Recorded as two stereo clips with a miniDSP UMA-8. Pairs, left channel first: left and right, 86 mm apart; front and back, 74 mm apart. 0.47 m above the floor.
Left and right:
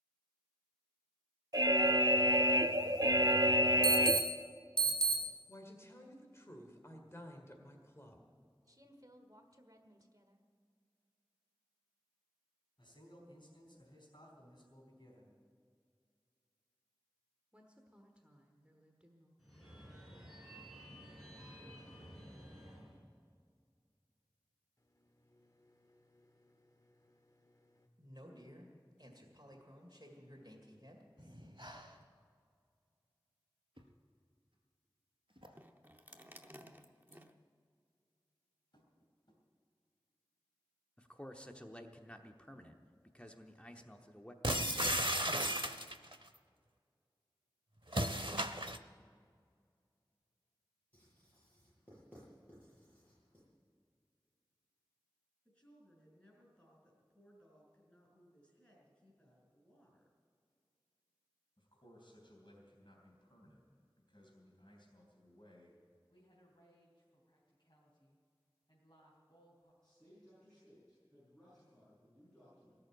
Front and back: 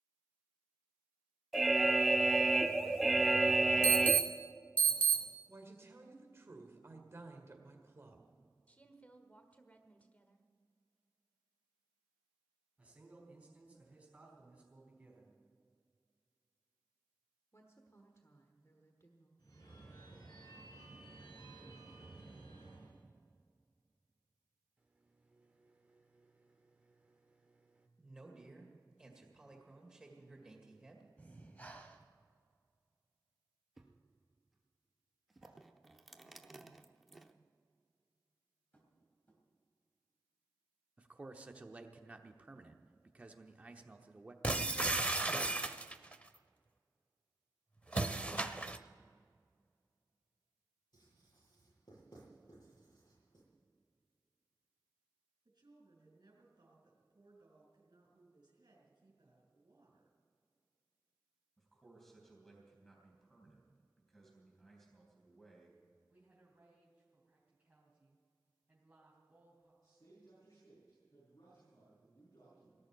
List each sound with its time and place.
1.5 s an alarm: 90° right, 0.5 m
3.8 s an alarm: 25° left, 1.9 m
5.5 s a woman speaking: 140° left, 2 m
8.7 s a woman speaking: 65° right, 1.4 m
12.8 s a man speaking: 110° left, 4 m
17.5 s a woman speaking: 20° right, 1.3 m
19.4 s a phone ringing: straight ahead, 5 m
24.8 s a microwave: 115° left, 0.9 m
28.0 s a man speaking: 100° right, 2 m
31.2 s breathing: 65° right, 1.4 m
33.8 s a thud: 90° right, 1.9 m
35.6 s dripping: 90° right, 0.7 m
38.7 s tapping: 70° left, 3 m
41.0 s a man speaking: 145° left, 0.9 m
44.4 s breaking glass: 70° right, 0.6 m
50.9 s writing: 20° left, 7.5 m
55.5 s a woman speaking: 170° left, 4.5 m
61.6 s a man speaking: 85° left, 3.5 m
66.1 s a woman speaking: 120° left, 3.5 m
69.8 s a man speaking: 10° left, 6.5 m